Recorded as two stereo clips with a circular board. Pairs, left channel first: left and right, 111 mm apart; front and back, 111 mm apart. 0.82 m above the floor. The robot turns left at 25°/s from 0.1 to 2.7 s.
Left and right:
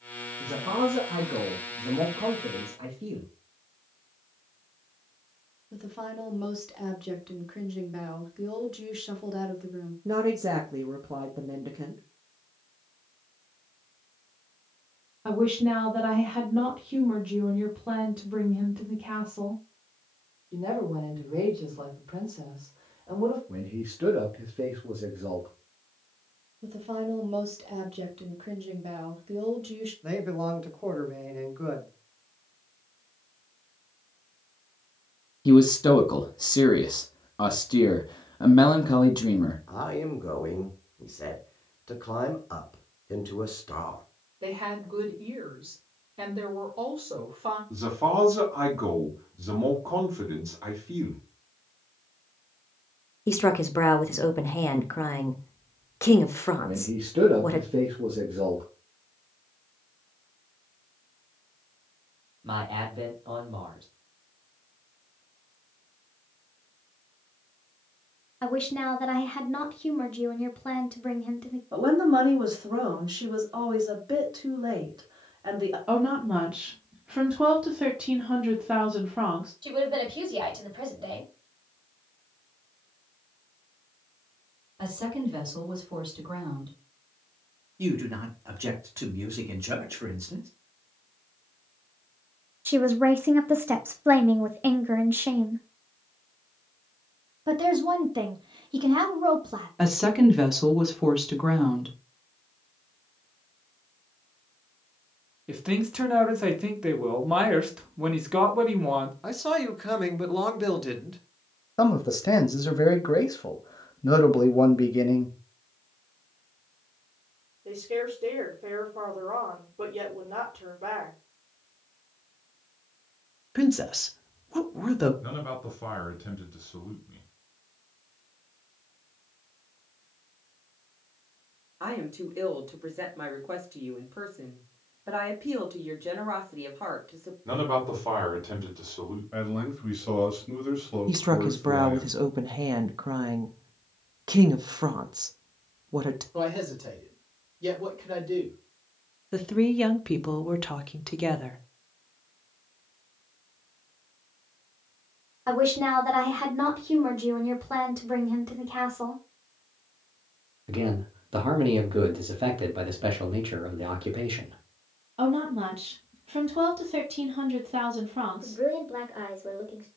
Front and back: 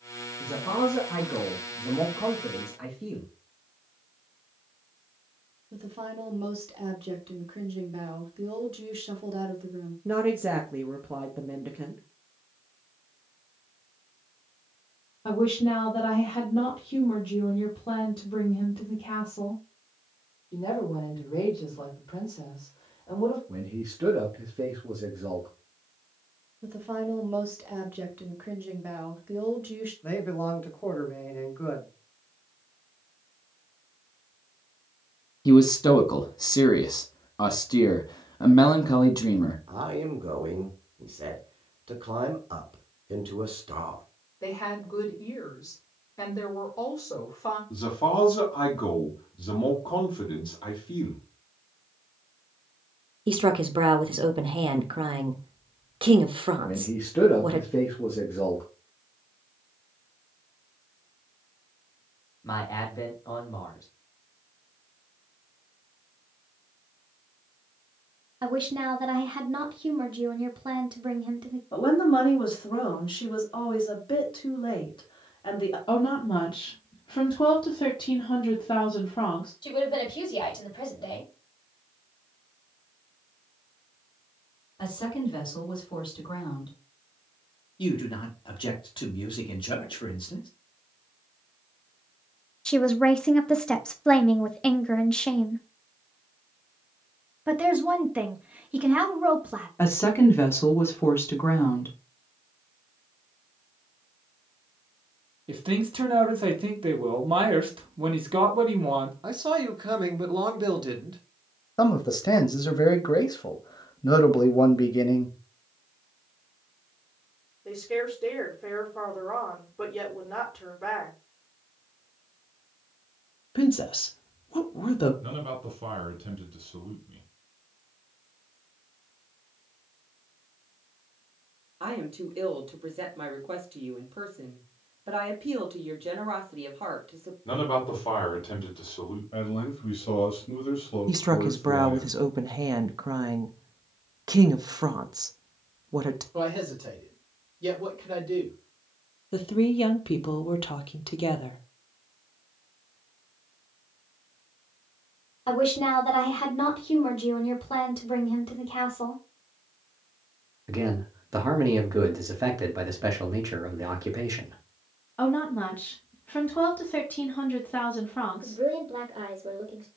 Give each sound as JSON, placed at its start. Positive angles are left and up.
{"t": 0.4, "sound": "a man speaking", "azimuth_deg": -35, "distance_m": 1.6}
{"t": 5.7, "sound": "a woman speaking", "azimuth_deg": -175, "distance_m": 1.8}
{"t": 10.1, "sound": "a woman speaking", "azimuth_deg": -120, "distance_m": 0.8}
{"t": 15.2, "sound": "a woman speaking", "azimuth_deg": -15, "distance_m": 1.4}
{"t": 20.5, "sound": "a woman speaking", "azimuth_deg": -45, "distance_m": 3.0}
{"t": 23.5, "sound": "a man speaking", "azimuth_deg": -150, "distance_m": 1.2}
{"t": 26.6, "sound": "a woman speaking", "azimuth_deg": -110, "distance_m": 1.7}
{"t": 30.0, "sound": "a man speaking", "azimuth_deg": -30, "distance_m": 1.0}
{"t": 35.5, "sound": "a man speaking", "azimuth_deg": 45, "distance_m": 0.9}
{"t": 39.7, "sound": "a man speaking", "azimuth_deg": 155, "distance_m": 1.8}
{"t": 44.4, "sound": "a woman speaking", "azimuth_deg": -55, "distance_m": 2.5}
{"t": 47.7, "sound": "a man speaking", "azimuth_deg": -30, "distance_m": 1.9}
{"t": 53.3, "sound": "a woman speaking", "azimuth_deg": 150, "distance_m": 0.8}
{"t": 56.6, "sound": "a man speaking", "azimuth_deg": -65, "distance_m": 1.1}
{"t": 62.4, "sound": "a man speaking", "azimuth_deg": -55, "distance_m": 2.0}
{"t": 68.4, "sound": "a woman speaking", "azimuth_deg": 165, "distance_m": 0.9}
{"t": 71.7, "sound": "a woman speaking", "azimuth_deg": -40, "distance_m": 2.0}
{"t": 75.9, "sound": "a woman speaking", "azimuth_deg": -15, "distance_m": 1.0}
{"t": 79.6, "sound": "a woman speaking", "azimuth_deg": -40, "distance_m": 3.5}
{"t": 84.8, "sound": "a woman speaking", "azimuth_deg": -45, "distance_m": 4.0}
{"t": 87.8, "sound": "a man speaking", "azimuth_deg": -30, "distance_m": 1.6}
{"t": 92.7, "sound": "a woman speaking", "azimuth_deg": -70, "distance_m": 0.7}
{"t": 97.5, "sound": "a woman speaking", "azimuth_deg": -110, "distance_m": 1.0}
{"t": 99.8, "sound": "a woman speaking", "azimuth_deg": -5, "distance_m": 1.0}
{"t": 105.5, "sound": "a man speaking", "azimuth_deg": -170, "distance_m": 1.3}
{"t": 109.2, "sound": "a man speaking", "azimuth_deg": 180, "distance_m": 1.0}
{"t": 111.8, "sound": "a man speaking", "azimuth_deg": 40, "distance_m": 0.8}
{"t": 117.7, "sound": "a woman speaking", "azimuth_deg": -85, "distance_m": 2.0}
{"t": 123.5, "sound": "a woman speaking", "azimuth_deg": 0, "distance_m": 0.9}
{"t": 125.2, "sound": "a man speaking", "azimuth_deg": 160, "distance_m": 2.0}
{"t": 131.8, "sound": "a woman speaking", "azimuth_deg": -155, "distance_m": 1.7}
{"t": 137.4, "sound": "a man speaking", "azimuth_deg": -35, "distance_m": 2.5}
{"t": 139.3, "sound": "a man speaking", "azimuth_deg": -5, "distance_m": 2.0}
{"t": 141.1, "sound": "a woman speaking", "azimuth_deg": -135, "distance_m": 0.6}
{"t": 146.3, "sound": "a man speaking", "azimuth_deg": -140, "distance_m": 2.5}
{"t": 149.3, "sound": "a woman speaking", "azimuth_deg": 10, "distance_m": 0.7}
{"t": 155.5, "sound": "a woman speaking", "azimuth_deg": -25, "distance_m": 3.0}
{"t": 160.7, "sound": "a man speaking", "azimuth_deg": -125, "distance_m": 1.3}
{"t": 165.2, "sound": "a woman speaking", "azimuth_deg": -75, "distance_m": 1.2}
{"t": 168.4, "sound": "a woman speaking", "azimuth_deg": -160, "distance_m": 1.9}